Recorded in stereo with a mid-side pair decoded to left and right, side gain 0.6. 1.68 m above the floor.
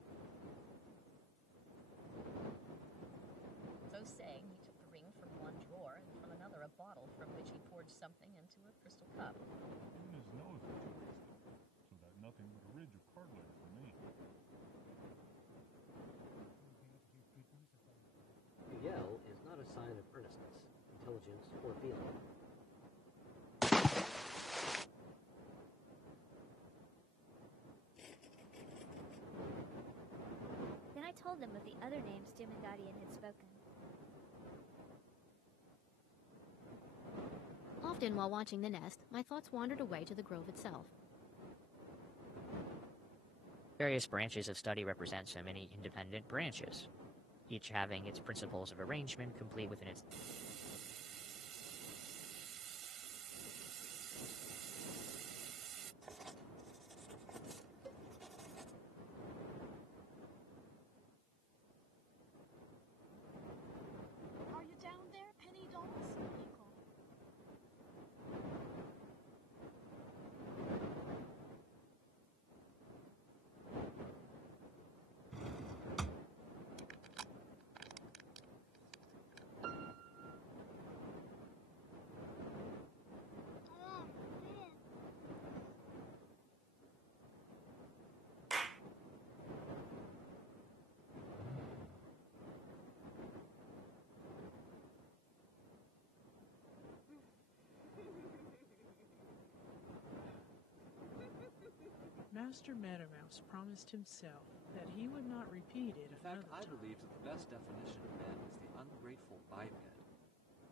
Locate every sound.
3.9 s a woman speaking: 15° right
9.9 s a man speaking: 45° right
16.6 s a man speaking: 40° left
18.7 s a man speaking: 45° left
23.6 s a splash: 15° left
28.0 s a drawer: 40° left
30.9 s a woman speaking: 45° right
37.8 s a woman speaking: 60° left
43.8 s a man speaking: straight ahead
50.1 s frying: 50° right
56.0 s writing: 25° right
57.9 s a cowbell: 10° right
64.5 s a woman speaking: 35° right
75.3 s a drawer: 20° right
76.8 s crushing: 40° right
79.6 s a piano: 60° right
83.7 s a child speaking: 65° left
88.5 s a clap: 30° right
91.2 s a whoosh: 10° left
97.1 s laughter: 15° left
102.3 s a woman speaking: 50° left
106.1 s a man speaking: 20° right